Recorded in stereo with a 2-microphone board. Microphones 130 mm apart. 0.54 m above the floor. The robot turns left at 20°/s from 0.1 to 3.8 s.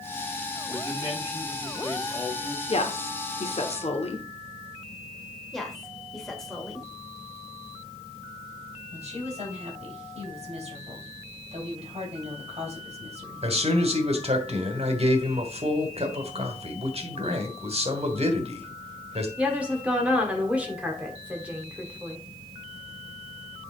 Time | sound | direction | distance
0.7 | a man speaking | 30° left | 4 m
2.7 | a woman speaking | 55° left (ahead or behind) | 1.3 m
5.5 | a woman speaking | 5° left (ahead or behind) | 2 m
8.9 | a woman speaking | 55° right (ahead or behind) | 3 m
13.4 | a man speaking | 50° right (ahead or behind) | 1.5 m
19.4 | a woman speaking | 10° right (ahead or behind) | 1.7 m